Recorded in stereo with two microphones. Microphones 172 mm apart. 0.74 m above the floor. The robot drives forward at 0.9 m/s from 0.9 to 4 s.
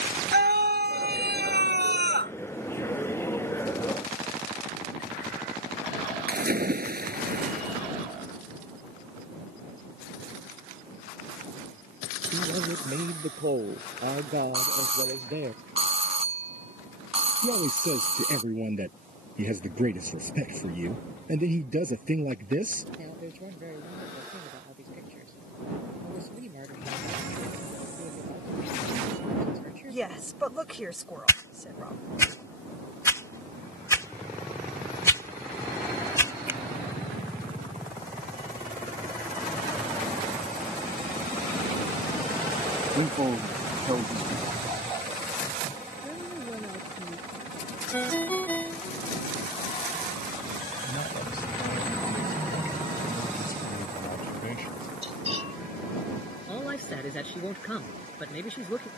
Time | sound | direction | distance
0.3 | a scream | 70° right (ahead or behind) | ?
6.3 | a splash | 65° right (ahead or behind) | ?
12.3 | a man speaking | 75° right (ahead or behind) | ?
14.5 | a doorbell | 35° right (ahead or behind) | ?
17.4 | a man speaking | 50° right (ahead or behind) | ?
23.0 | a man speaking | 55° right (ahead or behind) | ?
29.9 | a woman speaking | 5° right (ahead or behind) | ?
31.3 | a whoosh | 15° left (ahead or behind) | ?
36.5 | a finger snap | 15° right (ahead or behind) | ?
43.0 | a man speaking | 35° right (ahead or behind) | ?
46.0 | a woman speaking | 5° right (ahead or behind) | ?
47.9 | a ringtone | 10° left (ahead or behind) | ?
50.9 | a man speaking | 65° left (ahead or behind) | ?
55.0 | cutlery clinking | 35° right (ahead or behind) | ?
56.5 | a man speaking | 5° left (ahead or behind) | ?